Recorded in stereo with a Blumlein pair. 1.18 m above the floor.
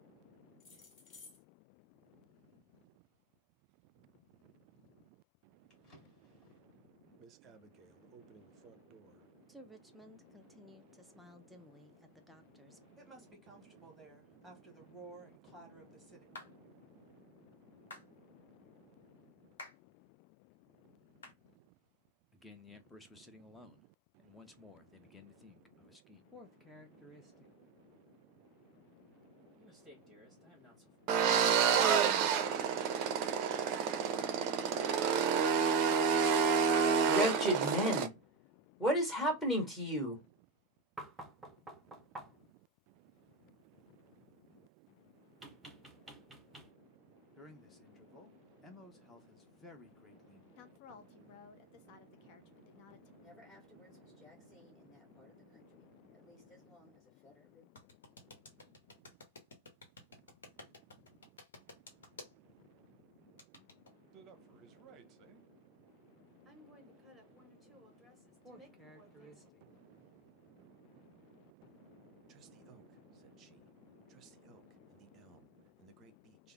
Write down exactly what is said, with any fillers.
Miss Abigail opening the front door. Mister Richmond continued to smile dimly at the doctors. It must be comfortable there after the roar and clatter of the city. Again, the Empress was sitting alone, and once more they began to think of a scheme. Fourth characteristic. You mistake, dearest. I am not so... Wretched men! What is happening to you? During this interval, Emmo's health has very greatly... Count Ferralti rode at the side of the carriage but did not attend. Never afterwards was Jack seen in that part of the country, at least as long as a fetter rib. Stood up for his rights, eh? I'm going to cut up one or two old dresses to make characteristic. Trust the oak, said she. Trust the oak and the elm and the great beech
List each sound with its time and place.
0.6 s keys jangling: 35° left, 2 m
5.7 s a drawer: 30° left, 2 m
7.2 s a man speaking: 30° right, 0.6 m
9.5 s a woman speaking: straight ahead, 0.7 m
13.0 s a woman speaking: straight ahead, 1.7 m
16.4 s a clap: 65° left, 1.0 m
22.3 s a man speaking: 10° left, 0.7 m
26.3 s a man speaking: 10° left, 0.7 m
29.6 s a man speaking: 5° right, 1.4 m
31.1 s a drill: 40° right, 0.5 m
37.1 s a man speaking: 15° left, 1.7 m
41.0 s knocking: 10° right, 0.8 m
47.4 s a man speaking: 15° left, 1.0 m
50.6 s a woman speaking: 45° left, 0.5 m
53.2 s a woman speaking: 25° left, 1.7 m
57.8 s a clap: 65° left, 1.0 m
64.1 s a man speaking: 35° right, 0.7 m
66.5 s a woman speaking: 5° left, 1.6 m
68.4 s a man speaking: 5° left, 1.1 m
72.3 s a man speaking: 30° right, 0.7 m